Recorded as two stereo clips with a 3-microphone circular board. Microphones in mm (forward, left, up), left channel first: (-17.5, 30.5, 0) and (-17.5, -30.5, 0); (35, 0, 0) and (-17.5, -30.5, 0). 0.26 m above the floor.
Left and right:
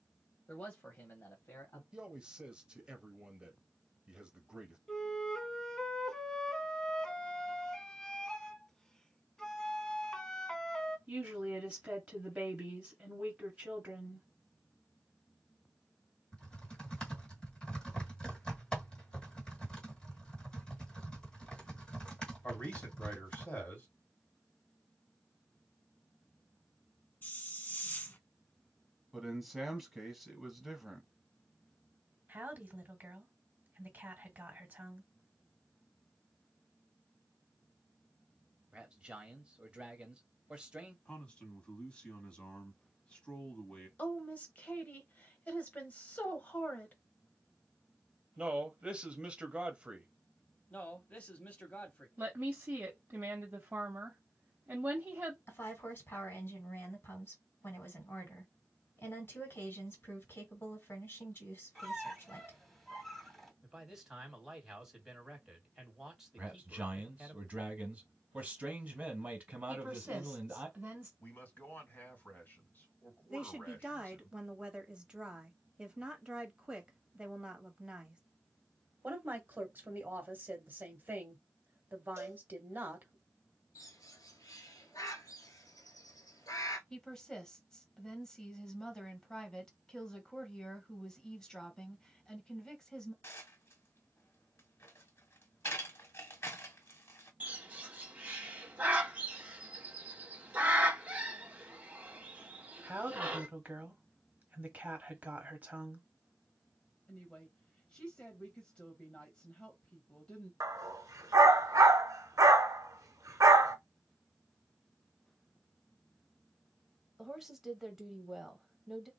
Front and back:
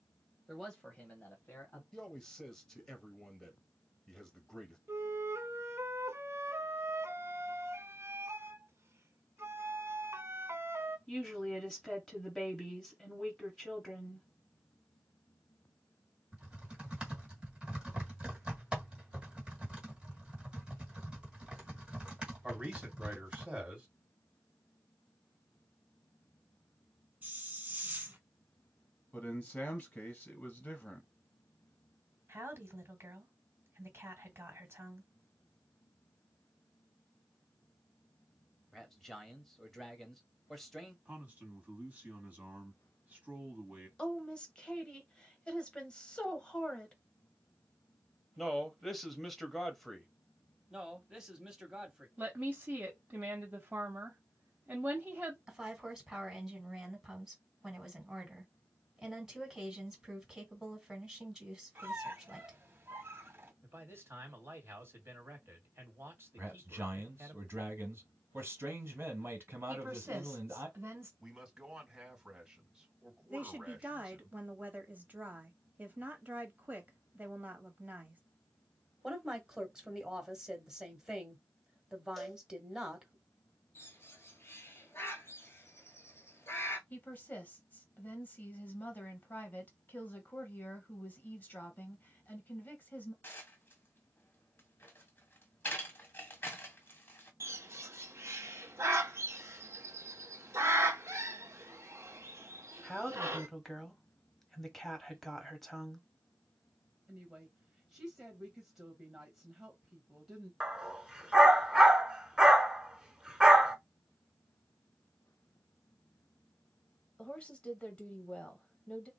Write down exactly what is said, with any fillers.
there was for him in that affair. A he always says to everyone that he has the greatest. Usually it is fed to the babies and weaker children. A recent writer says, but in Sam's case, it was different. Howdy, little girl. And the cat had got her tongue. Perhaps giants or dragons or strange. Coniston, with Lucy on his arm, strolled away. Oh, Miss Katie, it has been so horrid. No, this is Mister Godfrey. No, this is Mister Godfrey. Let me see it, demanded the farmer. And when he had... A five-horsepower engine ran the pumps when it was in order, and on two occasions proved capable of furnishing juice for the searchlight. By this time, a lighthouse had been erected, and watched the Perhaps giants or dragons or strange men might come out he of persists. This inland island. Then... We must go on half rations, or quarter They should rations. Be dyed when the weather is dry. If not dried quick, they will not look nice. One of my clerks from the office said the same thing. The vines did not. He persists, then sees his mother in private, kills a courtier who was eavesdropping, and convicts his... Howdy, little girl. And the cat had got her tongue. Anyway, she said we could still be knights and help people, didn't... The horses did their duty well. No di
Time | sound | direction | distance
0.5 | a man speaking | 115° left | 1.0 m
1.9 | a man speaking | 45° right | 0.9 m
4.9 | a flute | 170° left | 0.6 m
11.1 | a woman speaking | 40° right | 1.3 m
16.3 | typing on a keyboard | 150° left | 1.7 m
22.4 | a man speaking | 130° left | 1.9 m
27.2 | a hiss | 150° left | 0.8 m
29.1 | a man speaking | 5° right | 1.0 m
32.3 | a woman speaking | 140° right | 1.8 m
38.7 | a man speaking | 50° right | 1.0 m
41.0 | a man speaking | 155° left | 1.6 m
44.0 | a woman speaking | 85° left | 1.1 m
48.4 | a man speaking | 55° right | 0.9 m
50.7 | a man speaking | 135° left | 1.5 m
52.2 | a woman speaking | 115° right | 1.0 m
55.5 | a woman speaking | 130° left | 1.8 m
61.8 | a squeak | 175° left | 1.2 m
63.6 | a man speaking | 170° right | 1.4 m
66.4 | a man speaking | 150° right | 1.9 m
69.7 | a woman speaking | 155° right | 1.9 m
71.2 | a man speaking | 130° left | 2 m
73.3 | a woman speaking | 145° right | 1.0 m
79.0 | a woman speaking | 80° right | 1.3 m
82.2 | a cowbell | 60° right | 0.8 m
83.8 | a bird | 75° left | 0.9 m
86.9 | a woman speaking | 25° left | 1.0 m
93.2 | dishes clattering | 70° left | 1.0 m
97.4 | a bird | 150° right | 0.9 m
102.8 | a woman speaking | 55° right | 1.1 m
107.1 | a woman speaking | 140° left | 1.0 m
110.6 | a dog barking | 75° right | 0.9 m
117.2 | a woman speaking | 10° right | 0.9 m